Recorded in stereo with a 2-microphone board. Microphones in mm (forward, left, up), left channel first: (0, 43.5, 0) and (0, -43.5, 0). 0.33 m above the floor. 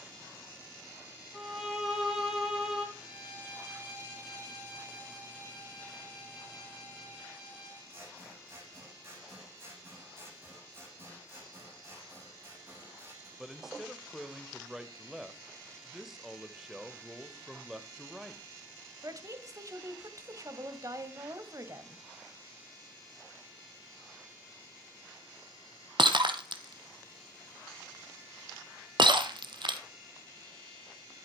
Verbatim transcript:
But instead of coiling from right to left, this olive shell rolls from left to right. For it means that you'll be put to the trouble of dying all over again.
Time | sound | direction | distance
1.3 | a violin | 5° right (ahead or behind) | 2.5 m
3.0 | a violin | 20° right (ahead or behind) | 4.5 m
7.9 | scissors | 30° right (ahead or behind) | 8.5 m
13.4 | a man speaking | 5° right (ahead or behind) | 0.9 m
19.0 | a woman speaking | 40° right (ahead or behind) | 1.4 m
26.0 | breaking glass | 70° right (ahead or behind) | 1.3 m